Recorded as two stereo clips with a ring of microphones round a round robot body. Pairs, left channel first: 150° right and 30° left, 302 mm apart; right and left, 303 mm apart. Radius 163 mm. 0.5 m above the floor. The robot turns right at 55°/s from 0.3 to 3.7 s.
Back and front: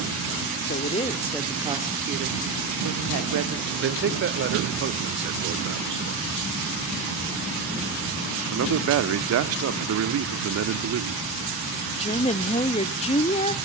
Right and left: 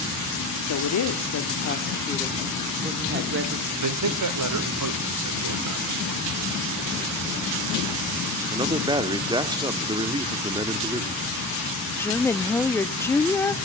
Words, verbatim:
So it is, said the prosecutor, when he had read this. Then take that letter to the postman, said Lord Dinosaur. Another battery dashed up to the relief of the men in blue. German Hilliard Junior?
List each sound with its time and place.
0.6 s a woman speaking: 105° right, 1.2 m; by 3.7 s 65° left, 1.2 m
3.8 s a man speaking: 80° left, 1.6 m
8.5 s a man speaking: 20° left, 1.2 m
12.0 s a woman speaking: 155° right, 0.7 m